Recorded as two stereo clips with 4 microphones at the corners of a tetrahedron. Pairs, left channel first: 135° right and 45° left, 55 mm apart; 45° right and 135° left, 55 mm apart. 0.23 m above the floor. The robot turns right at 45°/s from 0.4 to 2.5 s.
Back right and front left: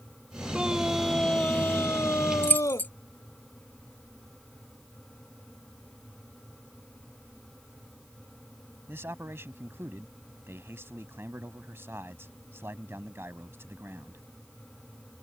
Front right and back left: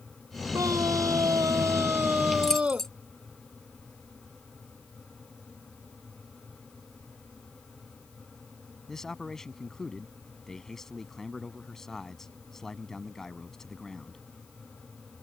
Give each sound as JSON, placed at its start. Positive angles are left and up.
{"t": 0.5, "sound": "a scream", "azimuth_deg": 115}
{"t": 2.4, "sound": "keys jangling", "azimuth_deg": -125}
{"t": 8.9, "sound": "a man speaking", "azimuth_deg": 35}